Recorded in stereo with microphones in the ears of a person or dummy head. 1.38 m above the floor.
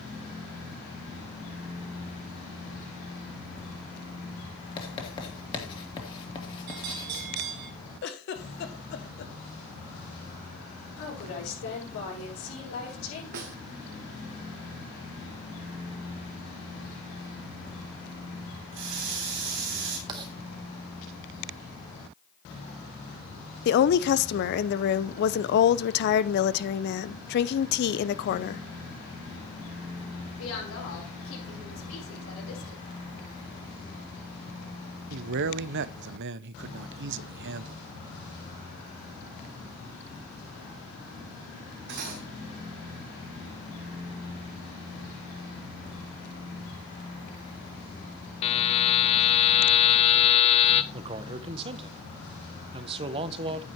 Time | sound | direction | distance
4.8 | writing | 25° left (ahead or behind) | 2 m
6.7 | a bell | 55° right (ahead or behind) | 1.0 m
8.0 | a giggle | 55° left (ahead or behind) | 1.3 m
11.0 | a woman speaking | 75° left (ahead or behind) | 6 m
13.3 | a snare drum | 55° right (ahead or behind) | 1.4 m
18.7 | a running tap | 65° right (ahead or behind) | 2.5 m
20.1 | writing | 30° right (ahead or behind) | 1.5 m
23.6 | a woman speaking | 55° left (ahead or behind) | 0.6 m
30.4 | a woman speaking | 75° left (ahead or behind) | 5.5 m
35.1 | a man speaking | 60° right (ahead or behind) | 0.6 m
41.9 | cutlery clinking | 60° right (ahead or behind) | 1.9 m
48.4 | a buzzer | 35° left (ahead or behind) | 0.5 m
50.9 | a man speaking | 30° right (ahead or behind) | 0.8 m